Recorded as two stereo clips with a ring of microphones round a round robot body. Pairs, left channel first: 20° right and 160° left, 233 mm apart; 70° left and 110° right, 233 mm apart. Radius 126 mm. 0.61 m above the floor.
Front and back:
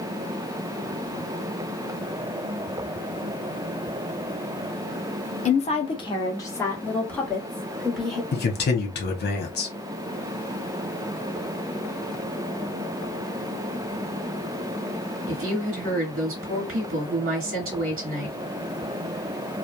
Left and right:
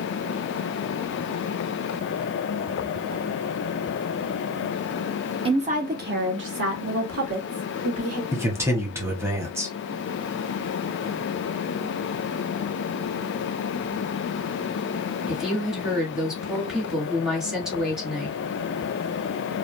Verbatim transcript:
Inside the carriage sat little puppets who behaved. He continued to advance. If you had heard those poor people whom I sent away tonight,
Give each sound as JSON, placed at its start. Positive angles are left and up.
{"t": 5.5, "sound": "a woman speaking", "azimuth_deg": -60, "distance_m": 0.8}
{"t": 8.3, "sound": "a man speaking", "azimuth_deg": -40, "distance_m": 1.1}
{"t": 15.3, "sound": "a woman speaking", "azimuth_deg": 160, "distance_m": 1.8}